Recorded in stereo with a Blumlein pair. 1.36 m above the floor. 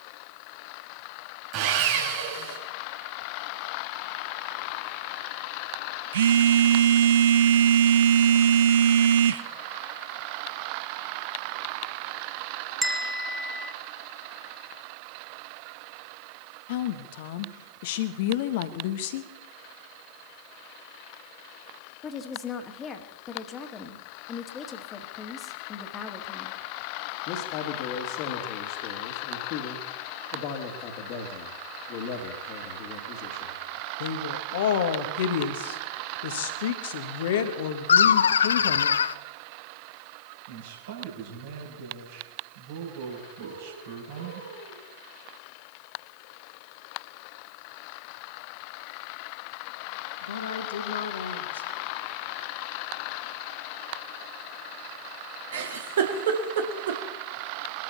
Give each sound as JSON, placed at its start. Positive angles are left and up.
{"t": 1.5, "sound": "sawing", "azimuth_deg": -40, "distance_m": 6.0}
{"t": 6.1, "sound": "a phone buzzing", "azimuth_deg": -60, "distance_m": 0.8}
{"t": 12.8, "sound": "a bell", "azimuth_deg": -5, "distance_m": 1.3}
{"t": 16.7, "sound": "a woman speaking", "azimuth_deg": 50, "distance_m": 1.4}
{"t": 22.0, "sound": "a woman speaking", "azimuth_deg": 20, "distance_m": 2.0}
{"t": 27.3, "sound": "a man speaking", "azimuth_deg": 45, "distance_m": 2.5}
{"t": 34.0, "sound": "a woman speaking", "azimuth_deg": 55, "distance_m": 1.8}
{"t": 37.9, "sound": "laughter", "azimuth_deg": 70, "distance_m": 0.7}
{"t": 40.5, "sound": "a man speaking", "azimuth_deg": -60, "distance_m": 6.0}
{"t": 43.4, "sound": "a bird", "azimuth_deg": -65, "distance_m": 6.0}
{"t": 50.2, "sound": "a woman speaking", "azimuth_deg": 70, "distance_m": 1.8}
{"t": 55.5, "sound": "a giggle", "azimuth_deg": -60, "distance_m": 2.0}